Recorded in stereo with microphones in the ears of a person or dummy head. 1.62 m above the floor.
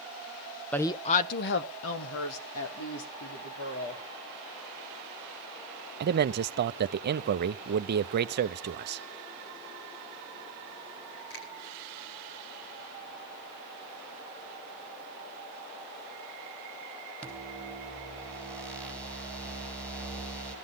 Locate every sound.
0.7 s a woman speaking: 5° left (ahead or behind), 0.8 m; by 4.0 s 85° left, 4 m
6.0 s a man speaking: 55° right (ahead or behind), 0.7 m
11.3 s a finger snap: 70° left (ahead or behind), 7 m
17.2 s a microwave: centre (ahead or behind), 3.5 m